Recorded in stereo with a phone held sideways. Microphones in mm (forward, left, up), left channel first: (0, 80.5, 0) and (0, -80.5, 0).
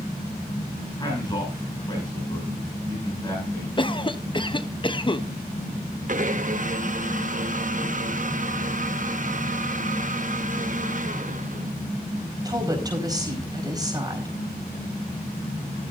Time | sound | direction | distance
1.0 | a man speaking | 30° left (ahead or behind) | 7.5 m
3.8 | a cough | 30° left (ahead or behind) | 0.7 m
6.1 | a blender | 55° right (ahead or behind) | 0.7 m
12.4 | a woman speaking | 25° right (ahead or behind) | 4.5 m